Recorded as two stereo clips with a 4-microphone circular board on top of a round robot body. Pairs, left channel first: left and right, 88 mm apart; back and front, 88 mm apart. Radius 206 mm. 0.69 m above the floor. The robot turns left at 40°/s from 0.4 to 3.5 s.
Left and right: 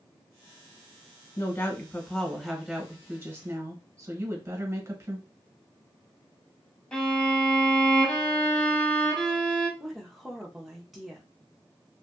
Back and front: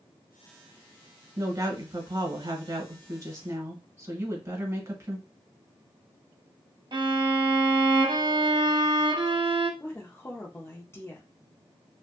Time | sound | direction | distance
1.4 | a woman speaking | 40° left | 1.2 m
6.9 | a violin | 15° left | 1.1 m
9.8 | a woman speaking | 175° right | 0.9 m